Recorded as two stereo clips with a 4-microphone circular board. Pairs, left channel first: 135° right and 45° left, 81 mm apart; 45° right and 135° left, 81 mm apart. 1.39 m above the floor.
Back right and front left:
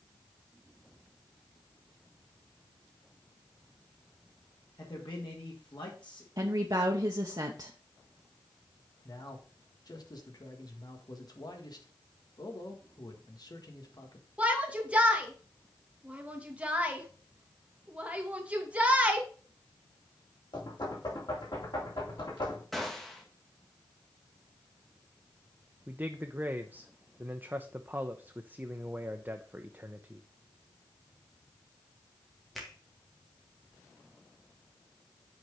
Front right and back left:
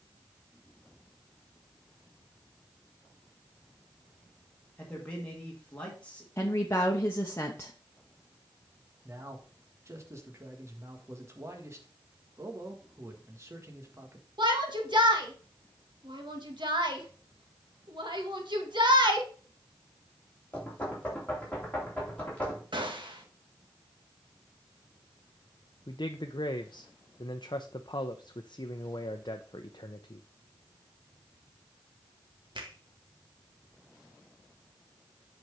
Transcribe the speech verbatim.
Had there been any flights? Henry bowed his assent. Now, just as the dragon's mouth was its widest, Bobo, who had been searching his pocket... Why won't you die? Why won't you die? Why won't you die? We dig the graves, and then trust the polyps with sealing away our debt for eternity.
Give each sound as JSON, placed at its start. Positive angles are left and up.
{"t": 4.8, "sound": "a man speaking", "azimuth_deg": -120, "distance_m": 2.5}
{"t": 6.4, "sound": "a woman speaking", "azimuth_deg": 15, "distance_m": 0.8}
{"t": 9.1, "sound": "a man speaking", "azimuth_deg": -170, "distance_m": 1.6}
{"t": 14.4, "sound": "a shout", "azimuth_deg": 115, "distance_m": 1.9}
{"t": 20.5, "sound": "knocking", "azimuth_deg": -115, "distance_m": 3.0}
{"t": 22.7, "sound": "a gunshot", "azimuth_deg": 135, "distance_m": 1.3}
{"t": 25.9, "sound": "a man speaking", "azimuth_deg": -20, "distance_m": 0.6}
{"t": 32.5, "sound": "a finger snap", "azimuth_deg": 135, "distance_m": 1.6}